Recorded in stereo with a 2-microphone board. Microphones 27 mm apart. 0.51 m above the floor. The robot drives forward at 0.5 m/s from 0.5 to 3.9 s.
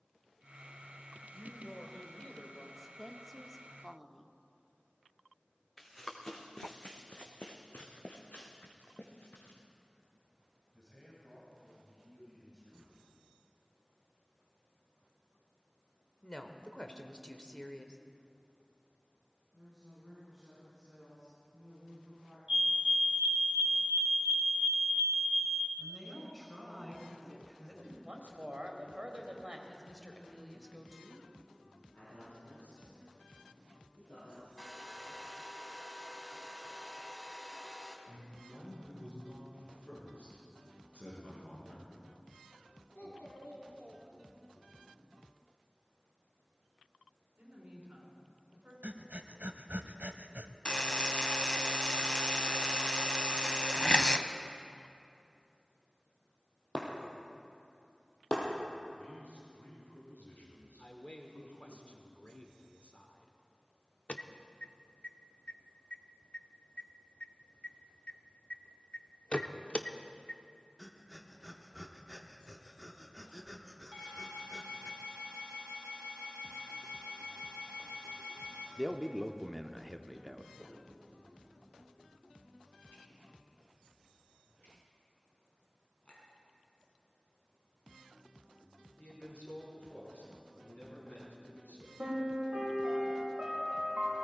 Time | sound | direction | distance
1.3 | a woman speaking | 50° left (ahead or behind) | 2.5 m
2.8 | a woman speaking | centre (ahead or behind) | 0.8 m
5.8 | running footsteps | 5° left (ahead or behind) | 2 m
10.7 | a man speaking | 10° left (ahead or behind) | 3 m
16.2 | a woman speaking | 35° left (ahead or behind) | 1.3 m
19.5 | a woman speaking | 5° left (ahead or behind) | 5.5 m
22.5 | a fire alarm | 50° right (ahead or behind) | 5 m
25.8 | a woman speaking | 5° left (ahead or behind) | 4.5 m
28.1 | a man speaking | 55° right (ahead or behind) | 2 m
29.7 | a woman speaking | 10° left (ahead or behind) | 1.7 m
31.9 | a man speaking | 80° left | 7 m
34.6 | a hair dryer | 5° left (ahead or behind) | 2.0 m
38.1 | a man speaking | 45° left (ahead or behind) | 7 m
43.0 | a child speaking | 80° left | 4.5 m
47.4 | a woman speaking | 45° right (ahead or behind) | 5.5 m
48.8 | breathing | 75° right (ahead or behind) | 0.7 m
50.6 | a buzzer | 30° left (ahead or behind) | 0.6 m
56.8 | breaking glass | 40° left (ahead or behind) | 2.5 m
59.0 | a man speaking | 80° left | 4.5 m
60.8 | a man speaking | 45° left (ahead or behind) | 1.1 m
64.1 | an alarm | 40° left (ahead or behind) | 0.7 m
70.8 | breathing | centre (ahead or behind) | 1.0 m
73.9 | an alarm | 25° right (ahead or behind) | 5.5 m
78.8 | a man speaking | 15° right (ahead or behind) | 0.7 m
80.6 | a finger snap | 80° left | 7.5 m
86.0 | a clink | 40° left (ahead or behind) | 3.5 m
89.0 | a man speaking | 75° left (ahead or behind) | 6.5 m
92.0 | a piano | 35° right (ahead or behind) | 6 m